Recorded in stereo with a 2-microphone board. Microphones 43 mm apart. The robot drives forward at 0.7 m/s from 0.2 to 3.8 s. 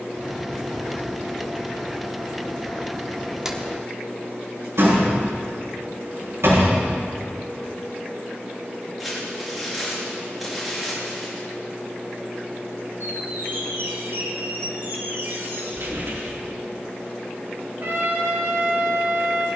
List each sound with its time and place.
3.5 s a drawer: 10° right (ahead or behind), 1.5 m
4.8 s a door slam: 70° right (ahead or behind), 7.5 m
9.0 s crumpling: centre (ahead or behind), 7 m
13.0 s a squeak: 65° right (ahead or behind), 3 m
17.8 s a trumpet: 75° right (ahead or behind), 3.5 m